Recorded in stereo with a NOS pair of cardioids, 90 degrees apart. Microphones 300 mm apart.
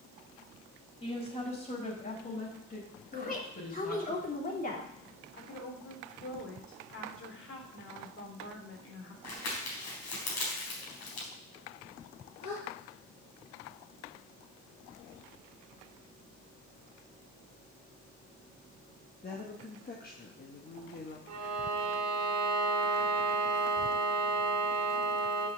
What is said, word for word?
Ian's had a sort of epileptic fit. Quick, help me open the window. I could overthrow it after half an hour of bombardment in your house. That of a confectioner in the Rue de la...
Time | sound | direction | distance
1.0 | a woman speaking | 25° left | 4 m
3.1 | a woman speaking | 30° left | 3 m
5.3 | a woman speaking | 45° left | 3 m
9.2 | crumpling | 60° left | 4.5 m
12.4 | a gasp | 65° left | 5 m
19.2 | a woman speaking | 30° left | 1.5 m
21.3 | a violin | 65° right | 1.8 m